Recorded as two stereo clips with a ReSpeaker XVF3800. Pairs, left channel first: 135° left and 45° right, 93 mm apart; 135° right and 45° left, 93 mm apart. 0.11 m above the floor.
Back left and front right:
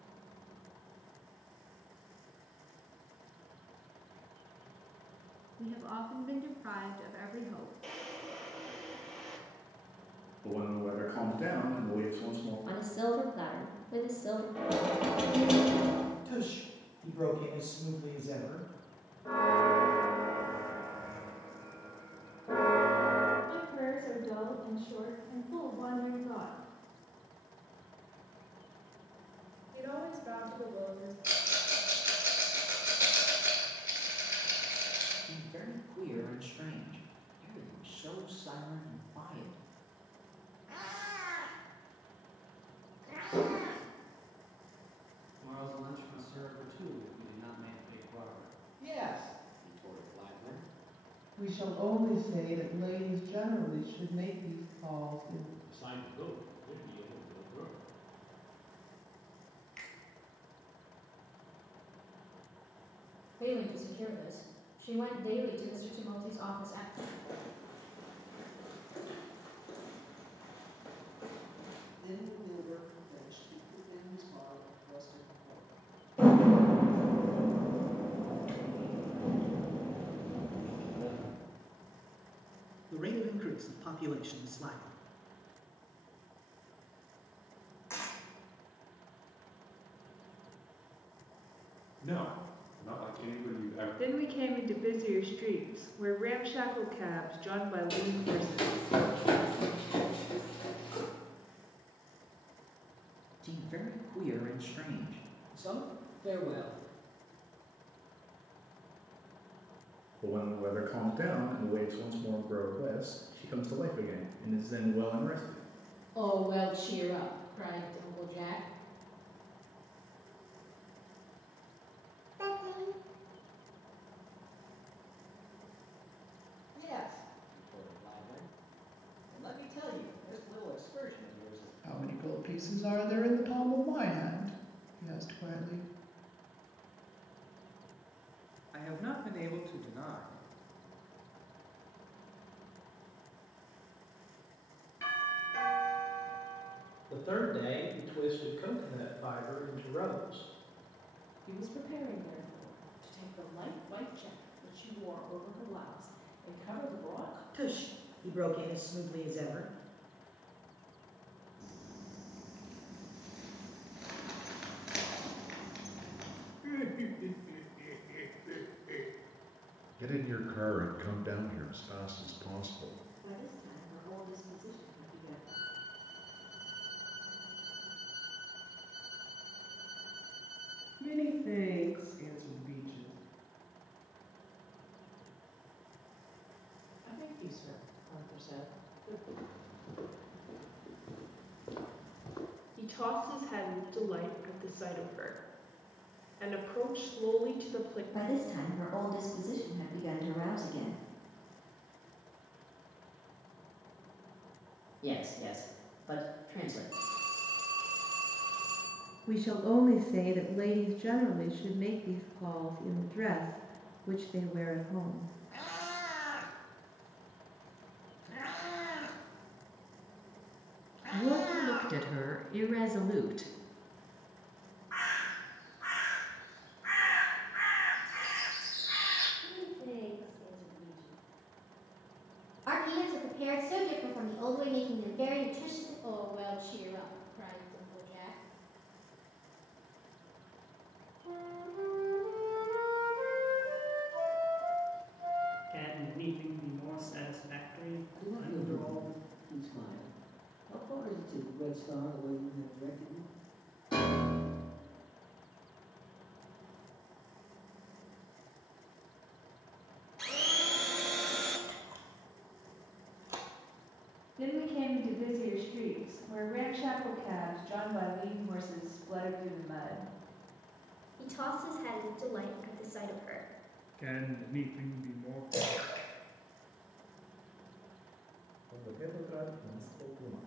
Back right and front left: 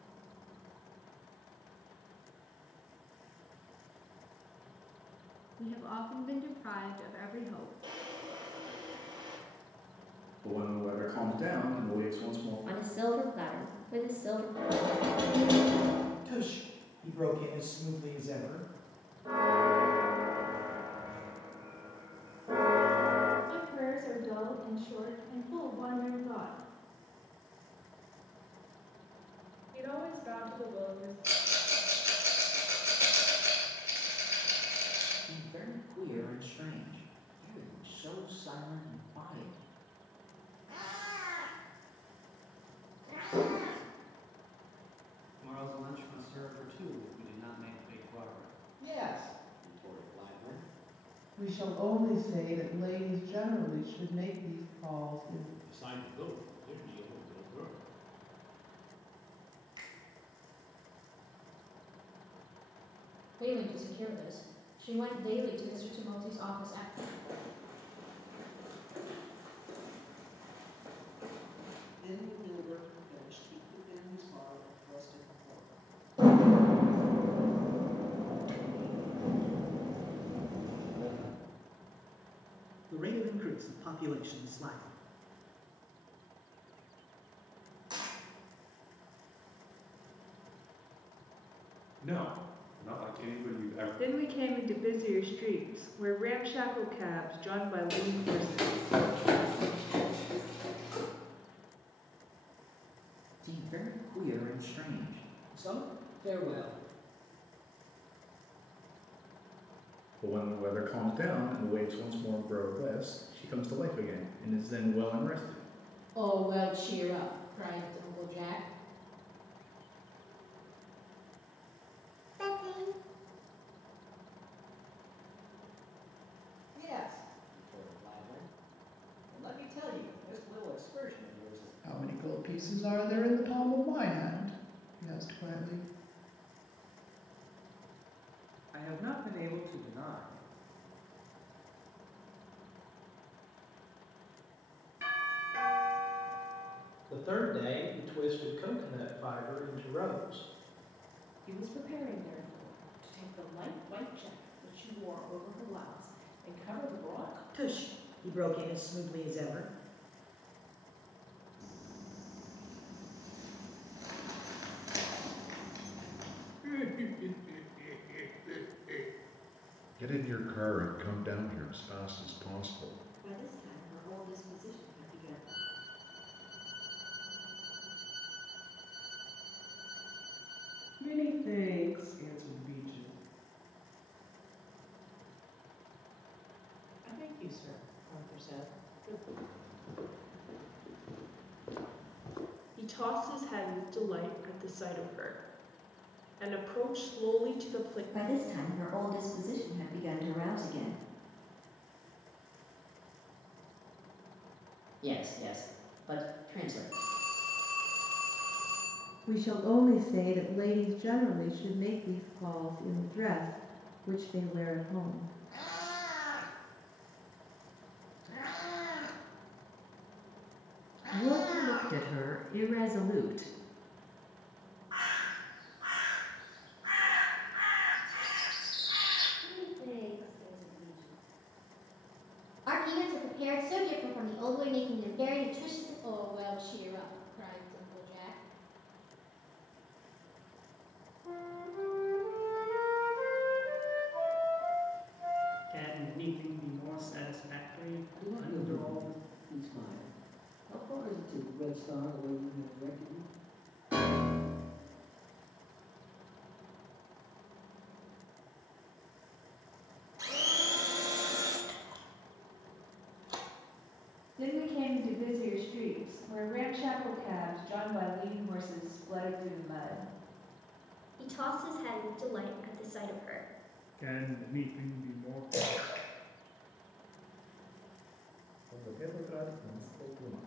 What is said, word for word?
We have often been deprived of every hope. But when the weather calms down and waits once more. On a silver platter, with a silver... Tush! He broke in as smoothly as ever. My prayers are dull and short and full of wandering thought. He'd always bow to the will of his brother. Seemed very queer and strange. Everything so silent and quiet. Tomorrow's lunch must serve for two if we did not make big progress. Yes, retorted Gladwin. We shall only say that ladies generally should make these calls in beside the goat, could be a little girl. Failing to secure this, she went daily to Mister Tumulty's office at Then Wilbur finished, he put down his bottle and flustered the floor. The rate of increase of population is slackening. No, not like anybody you've ever... Then we came into busier streets, where ramshackle cabs drawn by lean horses. Seemed very queer and strange. So, farewell. But when the weather calms down and the waves once more grow west, she comes to life again, and is then well and rested. Oh, well, cheer up, cried Uncle Jack. Nothing. Yes, retorted Gladwin. And let me tell you, this little excursion of yours is... How many gold pieces are there in the palm of my hand? He asked quietly. I have not been able to deny. The third day, he twisted coconut fiber into ropes. He was preparing, therefore, to take the light white jacket which she wore over her blouse and cover the broad... Tush! He broke in as smoothly as ever. Get in your car and come down here as fast as possible. By this time, her whole disposition had begun. Many thanks, answered Beechen. I thank you, sir, Arthur said. He tossed his head with delight at the sight of her, and approached slowly to the place. By this time, her old disposition had begun to rouse again. Yes, yes, but translate. We shall only say that ladies generally should make these calls in the dress which they wear at home. Wilbur looked at her, irresolute. Our peanuts are prepared so different from the old way, making them very nutritious and... Oh, well, cheer up, cried Uncle Jack. Can anything be more satisfactory under all? He smiled. How far is it to Red Star where you have directed me? Then we came into busier streets, where ramshackle cabs drawn by lean horses spluttered through the mud. He tossed his head with delight at the sight of her. Can anything be more?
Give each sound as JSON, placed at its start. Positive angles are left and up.
{"t": 5.6, "sound": "a woman speaking", "azimuth_deg": -90, "distance_m": 1.2}
{"t": 7.8, "sound": "a drawer", "azimuth_deg": 50, "distance_m": 1.4}
{"t": 10.4, "sound": "a man speaking", "azimuth_deg": 75, "distance_m": 2.5}
{"t": 12.7, "sound": "a woman speaking", "azimuth_deg": 110, "distance_m": 1.9}
{"t": 14.6, "sound": "knocking", "azimuth_deg": 35, "distance_m": 1.7}
{"t": 16.2, "sound": "a man speaking", "azimuth_deg": 155, "distance_m": 4.0}
{"t": 19.2, "sound": "a bell", "azimuth_deg": 85, "distance_m": 3.0}
{"t": 23.5, "sound": "a woman speaking", "azimuth_deg": 140, "distance_m": 3.5}
{"t": 29.7, "sound": "a woman speaking", "azimuth_deg": -10, "distance_m": 1.8}
{"t": 31.2, "sound": "a rattle", "azimuth_deg": 5, "distance_m": 1.9}
{"t": 35.2, "sound": "a man speaking", "azimuth_deg": 35, "distance_m": 3.0}
{"t": 40.7, "sound": "a cat meowing", "azimuth_deg": 30, "distance_m": 2.0}
{"t": 43.3, "sound": "dishes clattering", "azimuth_deg": 165, "distance_m": 4.0}
{"t": 45.4, "sound": "a man speaking", "azimuth_deg": -10, "distance_m": 2.5}
{"t": 48.8, "sound": "a man speaking", "azimuth_deg": 30, "distance_m": 3.0}
{"t": 51.4, "sound": "a woman speaking", "azimuth_deg": 0, "distance_m": 3.0}
{"t": 55.5, "sound": "a man speaking", "azimuth_deg": 135, "distance_m": 3.0}
{"t": 59.8, "sound": "a finger snap", "azimuth_deg": 55, "distance_m": 1.8}
{"t": 63.4, "sound": "a woman speaking", "azimuth_deg": 80, "distance_m": 3.0}
{"t": 66.9, "sound": "a rattle", "azimuth_deg": 100, "distance_m": 3.0}
{"t": 72.0, "sound": "a woman speaking", "azimuth_deg": -10, "distance_m": 3.0}
{"t": 76.2, "sound": "a door slam", "azimuth_deg": 65, "distance_m": 2.0}
{"t": 82.9, "sound": "a man speaking", "azimuth_deg": 55, "distance_m": 1.3}
{"t": 87.9, "sound": "a dropped coin", "azimuth_deg": 75, "distance_m": 1.3}
{"t": 92.0, "sound": "a man speaking", "azimuth_deg": 120, "distance_m": 1.6}
{"t": 94.0, "sound": "a woman speaking", "azimuth_deg": 5, "distance_m": 1.1}
{"t": 97.9, "sound": "running footsteps", "azimuth_deg": 125, "distance_m": 3.0}
{"t": 103.4, "sound": "a man speaking", "azimuth_deg": 50, "distance_m": 1.3}
{"t": 105.5, "sound": "a man speaking", "azimuth_deg": 35, "distance_m": 3.0}
{"t": 110.2, "sound": "a man speaking", "azimuth_deg": -20, "distance_m": 1.2}
{"t": 116.2, "sound": "a woman speaking", "azimuth_deg": 90, "distance_m": 3.5}
{"t": 122.4, "sound": "a child speaking", "azimuth_deg": -30, "distance_m": 0.9}
{"t": 126.8, "sound": "a man speaking", "azimuth_deg": 100, "distance_m": 2.5}
{"t": 131.8, "sound": "a woman speaking", "azimuth_deg": 170, "distance_m": 1.9}
{"t": 138.7, "sound": "a man speaking", "azimuth_deg": 60, "distance_m": 1.3}
{"t": 145.0, "sound": "a doorbell", "azimuth_deg": 95, "distance_m": 3.0}
{"t": 147.1, "sound": "a man speaking", "azimuth_deg": 145, "distance_m": 4.0}
{"t": 151.5, "sound": "a woman speaking", "azimuth_deg": 110, "distance_m": 2.5}
{"t": 157.5, "sound": "a man speaking", "azimuth_deg": -5, "distance_m": 1.3}
{"t": 161.6, "sound": "crumpling", "azimuth_deg": 35, "distance_m": 2.0}
{"t": 166.6, "sound": "laughter", "azimuth_deg": 135, "distance_m": 1.7}
{"t": 170.0, "sound": "a man speaking", "azimuth_deg": -10, "distance_m": 1.3}
{"t": 173.2, "sound": "a woman speaking", "azimuth_deg": -20, "distance_m": 3.0}
{"t": 175.5, "sound": "a violin", "azimuth_deg": 125, "distance_m": 1.9}
{"t": 181.0, "sound": "a woman speaking", "azimuth_deg": -175, "distance_m": 1.7}
{"t": 187.0, "sound": "a woman speaking", "azimuth_deg": 140, "distance_m": 2.5}
{"t": 189.3, "sound": "footsteps", "azimuth_deg": 110, "distance_m": 3.5}
{"t": 192.8, "sound": "a woman speaking", "azimuth_deg": 140, "distance_m": 1.5}
{"t": 198.1, "sound": "a woman speaking", "azimuth_deg": 100, "distance_m": 1.9}
{"t": 205.0, "sound": "a man speaking", "azimuth_deg": 80, "distance_m": 3.5}
{"t": 206.9, "sound": "a phone ringing", "azimuth_deg": -5, "distance_m": 1.7}
{"t": 209.3, "sound": "a woman speaking", "azimuth_deg": -160, "distance_m": 1.5}
{"t": 215.5, "sound": "a cat meowing", "azimuth_deg": -170, "distance_m": 1.1}
{"t": 221.1, "sound": "a woman speaking", "azimuth_deg": -150, "distance_m": 1.6}
{"t": 224.9, "sound": "a bird", "azimuth_deg": 70, "distance_m": 1.4}
{"t": 229.4, "sound": "a woman speaking", "azimuth_deg": 165, "distance_m": 3.5}
{"t": 232.7, "sound": "a woman speaking", "azimuth_deg": 65, "distance_m": 3.5}
{"t": 236.0, "sound": "a woman speaking", "azimuth_deg": 70, "distance_m": 2.5}
{"t": 241.2, "sound": "a flute", "azimuth_deg": -25, "distance_m": 1.7}
{"t": 245.7, "sound": "a woman speaking", "azimuth_deg": 135, "distance_m": 1.9}
{"t": 248.2, "sound": "a man speaking", "azimuth_deg": 115, "distance_m": 3.5}
{"t": 253.9, "sound": "a piano", "azimuth_deg": 115, "distance_m": 3.5}
{"t": 260.2, "sound": "a blender", "azimuth_deg": 50, "distance_m": 1.1}
{"t": 261.7, "sound": "a camera shutter", "azimuth_deg": 15, "distance_m": 1.2}
{"t": 264.4, "sound": "a woman speaking", "azimuth_deg": 40, "distance_m": 4.0}
{"t": 271.2, "sound": "a woman speaking", "azimuth_deg": 155, "distance_m": 1.7}
{"t": 274.0, "sound": "a woman speaking", "azimuth_deg": -160, "distance_m": 1.7}
{"t": 275.5, "sound": "a splash", "azimuth_deg": 165, "distance_m": 2.5}
{"t": 278.7, "sound": "a man speaking", "azimuth_deg": -5, "distance_m": 1.8}